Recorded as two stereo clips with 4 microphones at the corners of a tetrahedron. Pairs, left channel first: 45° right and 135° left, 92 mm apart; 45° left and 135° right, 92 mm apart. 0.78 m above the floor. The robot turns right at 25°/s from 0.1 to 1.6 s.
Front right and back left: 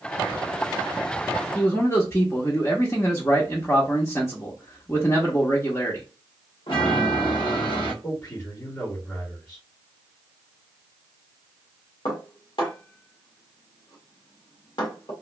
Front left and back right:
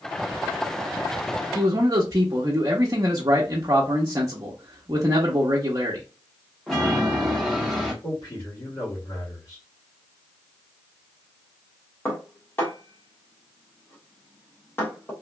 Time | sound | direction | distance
1.6 | a man speaking | 95° right | 0.7 m
6.7 | a chime | 40° right | 1.2 m
8.0 | a man speaking | 15° left | 1.6 m
12.1 | dishes clattering | 20° right | 1.4 m